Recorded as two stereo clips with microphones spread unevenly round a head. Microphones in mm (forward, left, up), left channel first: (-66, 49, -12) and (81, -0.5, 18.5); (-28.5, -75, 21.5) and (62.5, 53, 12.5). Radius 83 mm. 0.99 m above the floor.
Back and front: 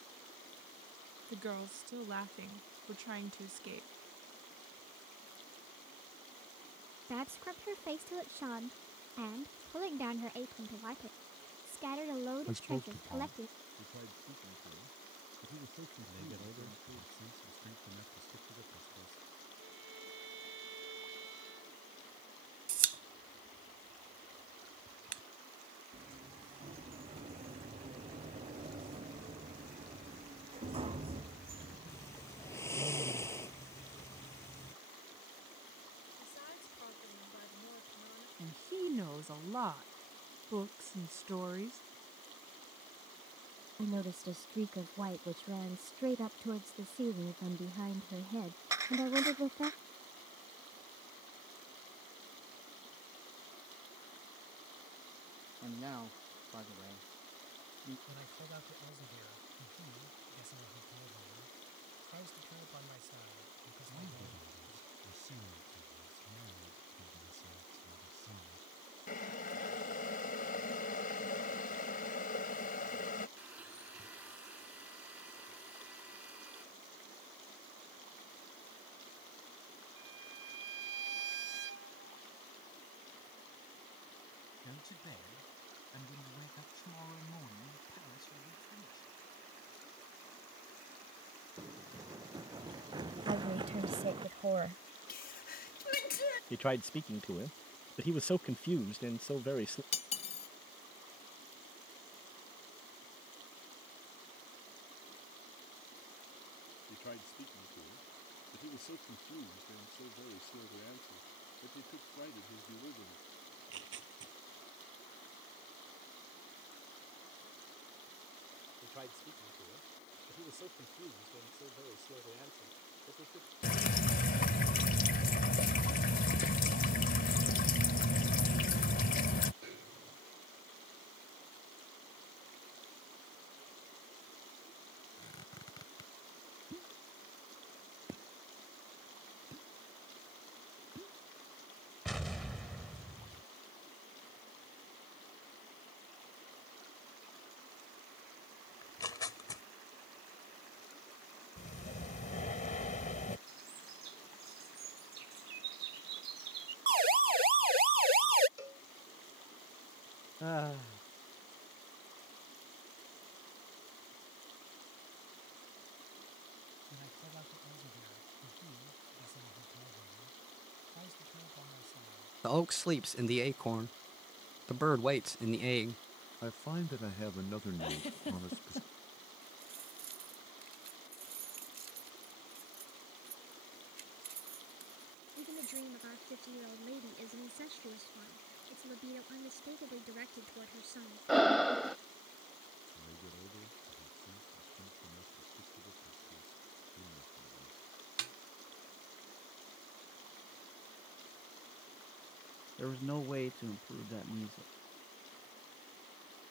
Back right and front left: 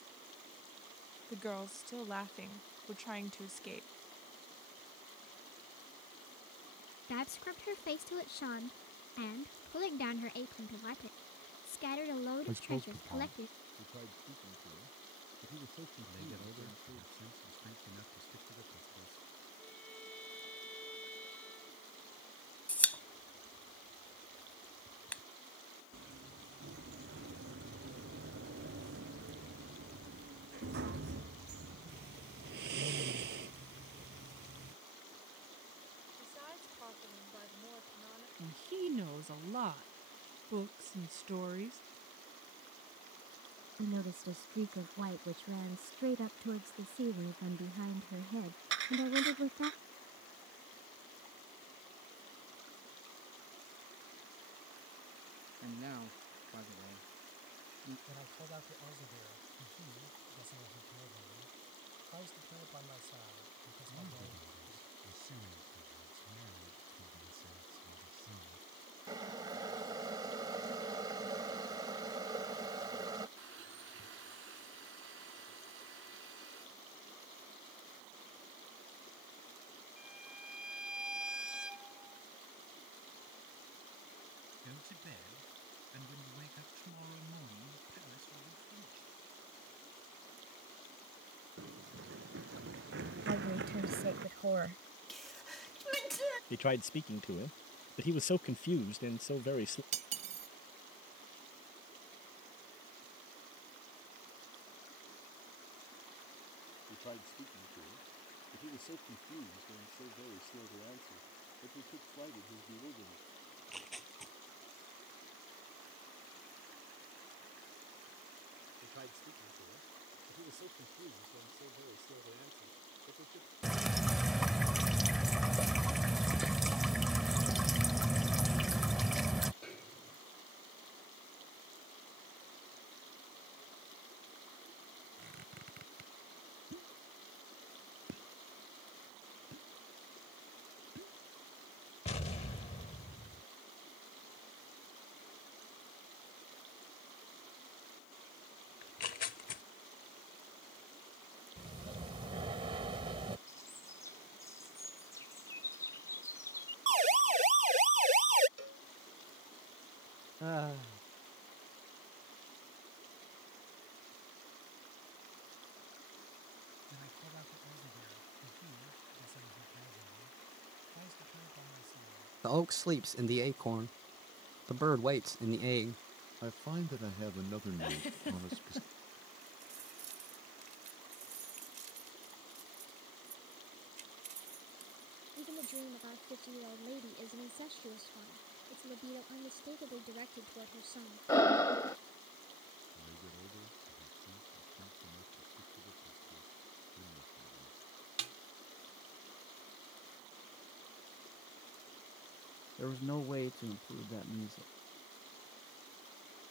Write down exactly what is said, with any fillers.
The girls, still laughing, were trying to escape. Dad scrubbed her face till it shone, and, pulling down her apron to wipe it, scattered a load of treasures collected. We tried speaking to him, but he was so confused. They get older, they have sense and strength enough to stick to their principles. And he knows a lot. Books and stories. I noticed a streak of white which ran straight up towards the ceiling from behind her head, and I wondered what that... And now, by the way, when I called out to Elzevir, and he, guessing what he told me, tries to turn it by my side, because I know... The serial figures married to themselves with the sun. Go to bed, and when you wake up tomorrow morning, Paris will be finished. Avery turned sick with horror. He tried speaking to her, but he was so confused and so very slow. He tried speaking to her, but he was so confused and so very slow to answer that he took flight at his bewilderment. He tried speaking to her, but he was so confused and so very slow to answer that they took... Ah. When I called out to Elzevir, and he, guessing he told me, tries to turn it by my side. The oak sleeps in the acorn. The bird waits in the egg. I find that I have another note on a specific... Even the dream of our fifty-year-old lady is an incestuous one. Its libido unmistakably directed toward her son. When they get older, they think and think enough to stick to the principles. We must do this. There was no way to improve that music.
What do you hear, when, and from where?
1.3 s a woman speaking: 35° right
7.1 s a woman speaking: 100° right
12.5 s a man speaking: 95° left
13.8 s a man speaking: 5° right
16.1 s a man speaking: 25° left
19.6 s a violin: 45° right
22.7 s a pop: 50° right
25.9 s a sliding door: 35° left
31.9 s snoring: 85° left
36.2 s a woman speaking: 140° left
38.4 s a woman speaking: 60° left
43.8 s a woman speaking: 50° left
48.7 s dishes clattering: 50° left
55.6 s a man speaking: 55° left
58.1 s a man speaking: 5° right
63.9 s a man speaking: 25° left
69.1 s boiling: 125° left
73.4 s a blender: 60° left
80.0 s a violin: 30° right
84.6 s a man speaking: 95° left
91.6 s running footsteps: 50° left; by 94.2 s 40° left
93.2 s a woman speaking: 30° left
95.1 s a sneeze: 145° left
96.5 s a man speaking: 130° right
99.9 s cutlery clinking: 110° left
106.9 s a man speaking: 170° left
113.5 s tearing paper: 35° right
118.8 s a man speaking: 55° left
123.6 s dripping: 145° left
129.6 s a snare drum: 40° right
135.2 s a squeak: 95° left
136.7 s a pop: 50° left
142.1 s an explosion: 95° right
148.8 s tearing paper: 125° right
151.6 s breathing: 120° left
153.5 s a bird: 55° right
156.9 s a siren: 15° left
158.6 s a cowbell: 50° left
160.4 s laughter: 110° left
166.9 s a man speaking: 20° left
172.4 s a man speaking: 90° left
176.4 s a man speaking: 105° left
177.8 s a giggle: 165° right
179.4 s keys jangling: 10° left
185.4 s a woman speaking: 5° right
191.3 s breathing: 85° right
192.9 s a man speaking: 100° left
198.2 s a snare drum: 5° left
202.8 s a man speaking: 165° right